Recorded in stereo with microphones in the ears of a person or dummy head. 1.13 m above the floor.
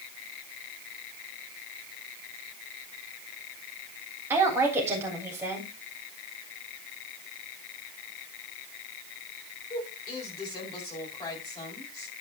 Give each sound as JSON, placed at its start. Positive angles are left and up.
{"t": 4.3, "sound": "a woman speaking", "side_deg": -10, "distance_m": 3.0}
{"t": 9.7, "sound": "a woman speaking", "side_deg": 30, "distance_m": 4.5}